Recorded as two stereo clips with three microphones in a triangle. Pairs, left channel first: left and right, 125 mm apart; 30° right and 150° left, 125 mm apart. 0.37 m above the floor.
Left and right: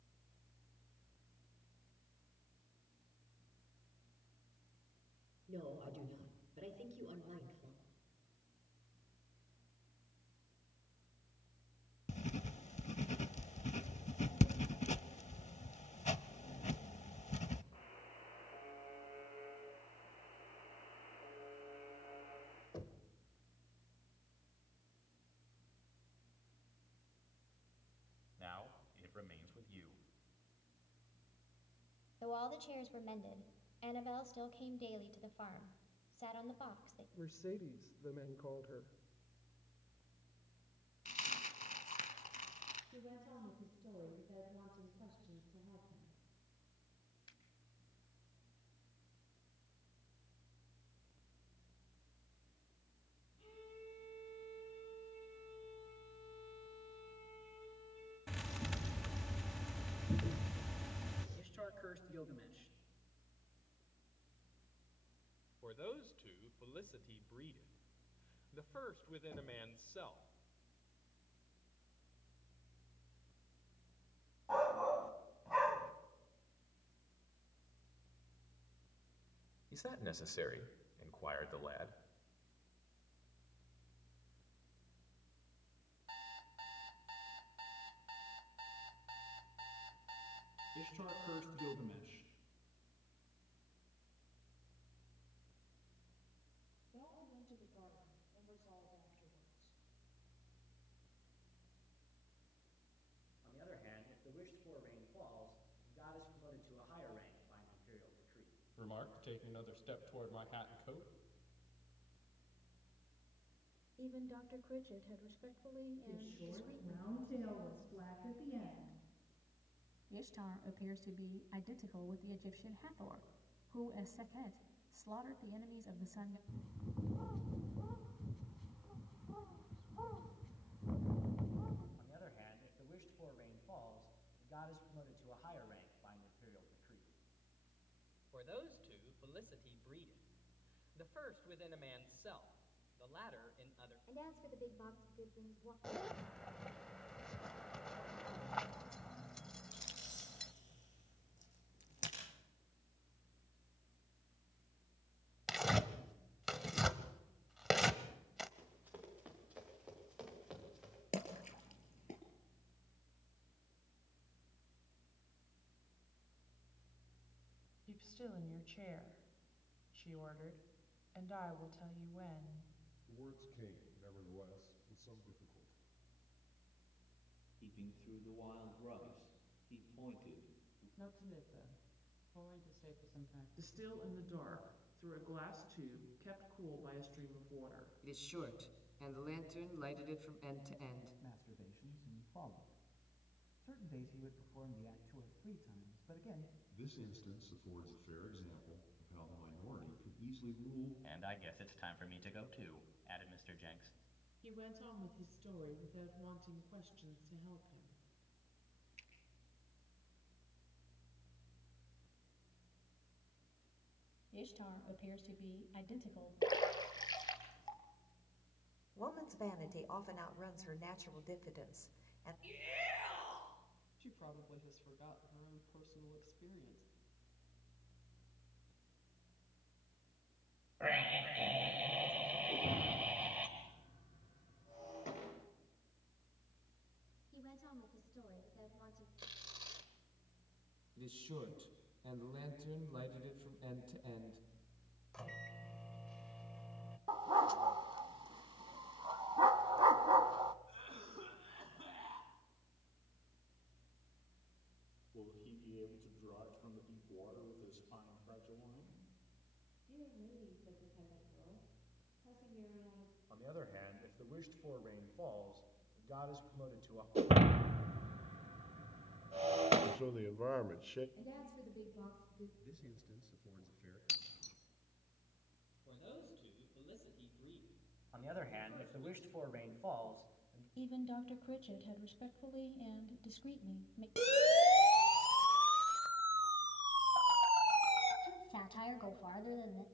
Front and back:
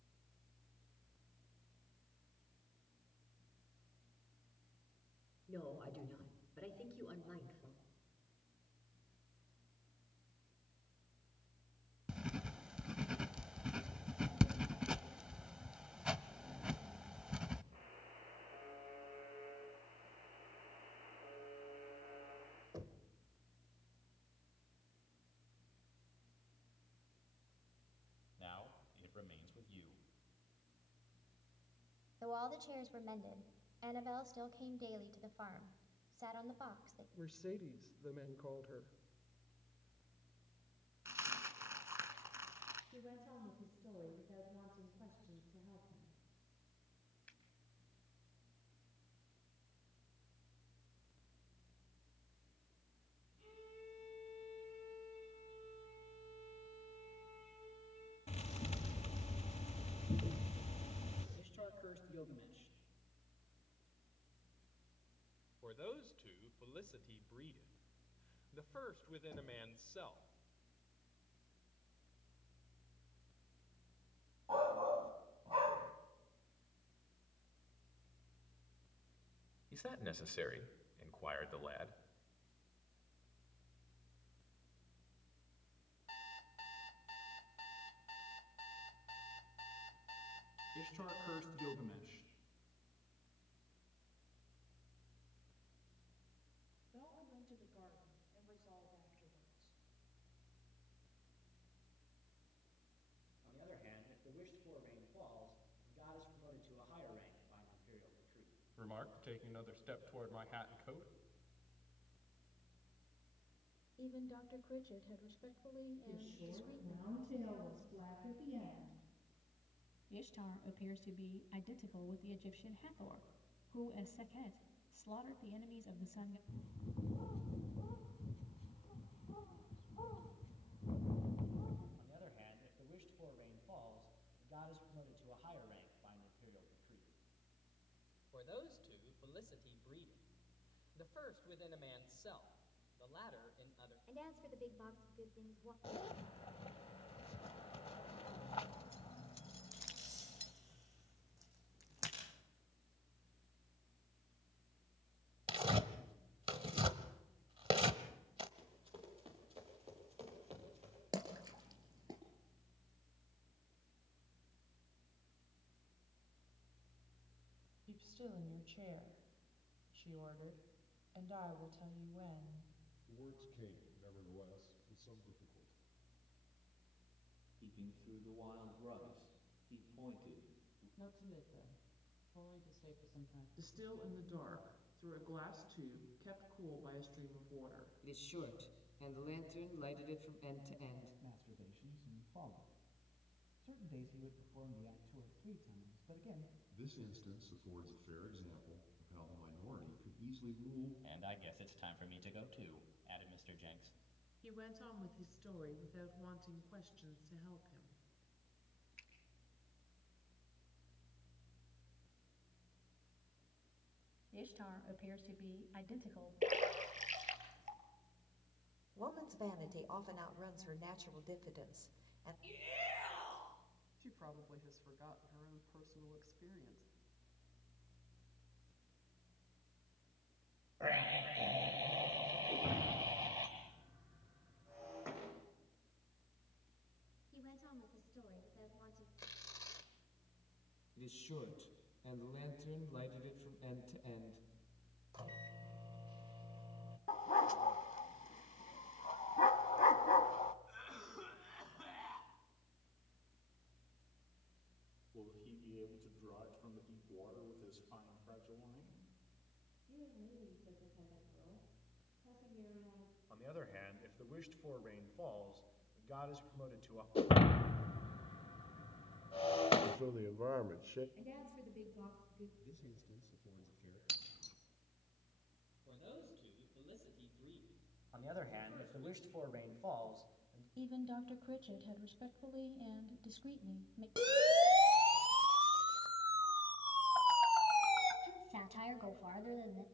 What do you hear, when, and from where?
5.5 s a woman speaking: 115° right, 5 m
12.1 s writing: 70° left, 0.5 m
17.7 s a buzzer: 135° left, 10 m
22.7 s knocking: 115° left, 1.0 m
28.4 s a man speaking: 20° right, 2.5 m
32.2 s a woman speaking: 100° left, 1.5 m
37.1 s a woman speaking: 55° left, 0.9 m
41.0 s a dropped coin: 85° left, 1.1 m
42.9 s a woman speaking: 140° right, 6.5 m
47.3 s a finger snap: 45° left, 2 m
53.4 s a violin: 130° left, 9.5 m
58.3 s a thud: straight ahead, 7.5 m
61.4 s a man speaking: straight ahead, 6 m
65.6 s a man speaking: 35° left, 0.9 m
69.3 s knocking: 20° left, 2 m
74.5 s a shout: 175° right, 2.5 m
79.7 s a man speaking: 45° left, 1.4 m
86.1 s an alarm clock: 50° right, 0.9 m
90.8 s a man speaking: 125° right, 3 m
96.9 s a woman speaking: 65° left, 7.5 m
103.4 s a man speaking: 155° left, 6.5 m
108.8 s a man speaking: 75° left, 1.9 m
114.0 s a woman speaking: 45° right, 1.3 m
116.1 s a woman speaking: 160° left, 6 m
120.1 s a woman speaking: 30° right, 2 m
126.5 s a bird: straight ahead, 3.5 m
132.0 s a man speaking: 145° left, 2 m
138.3 s a man speaking: 25° right, 1.7 m
144.1 s a woman speaking: 65° left, 1.4 m
145.8 s a zipper: 5° left, 0.6 m
149.7 s tape being pulled: 85° left, 6.5 m
155.5 s tearing paper: straight behind, 1.0 m
158.6 s running footsteps: 165° right, 6 m; by 161.0 s 175° right, 7.5 m
161.1 s a splash: 95° left, 2.5 m
167.9 s a woman speaking: 170° left, 2.5 m
173.1 s a man speaking: 25° left, 5.5 m
177.6 s a man speaking: 105° left, 6.5 m
181.0 s a woman speaking: 10° left, 2 m
183.6 s a woman speaking: 155° right, 4 m
188.0 s a man speaking: 5° right, 3 m
191.2 s a man speaking: 155° left, 1.9 m
196.7 s a man speaking: 115° left, 3 m
201.0 s a man speaking: 165° left, 1.8 m
204.4 s a woman speaking: 125° right, 4 m
209.0 s a finger snap: 110° right, 4 m
214.3 s a woman speaking: 75° left, 2.5 m
216.4 s a splash: 145° left, 1.9 m
219.0 s a woman speaking: 135° left, 1.6 m
222.4 s a shout: 170° right, 9 m
224.0 s a woman speaking: 90° left, 2 m
230.8 s a scream: 165° right, 2 m
232.5 s breaking glass: 80° left, 8 m
237.3 s a woman speaking: 30° left, 4.5 m
239.2 s tearing paper: 75° right, 1.5 m
241.0 s a man speaking: 45° right, 3 m
245.1 s a microwave: 170° left, 0.9 m
247.1 s a dog barking: 40° right, 0.8 m
250.7 s a cough: 125° right, 3.5 m
255.1 s a man speaking: 65° left, 8.5 m
259.9 s a woman speaking: straight behind, 8 m
263.3 s a man speaking: 125° right, 2.0 m
267.1 s breaking glass: 65° right, 0.6 m
269.8 s a man speaking: straight behind, 0.9 m
271.2 s a woman speaking: 145° left, 7 m
272.6 s a man speaking: 5° right, 6 m
274.1 s breaking glass: 115° left, 1.2 m
275.9 s a man speaking: 120° left, 6 m
278.1 s a man speaking: 160° right, 2.5 m
280.8 s a woman speaking: 110° left, 1.8 m
284.2 s a siren: 105° left, 2.5 m; by 288.1 s 120° right, 3.5 m
288.2 s a woman speaking: 130° left, 2 m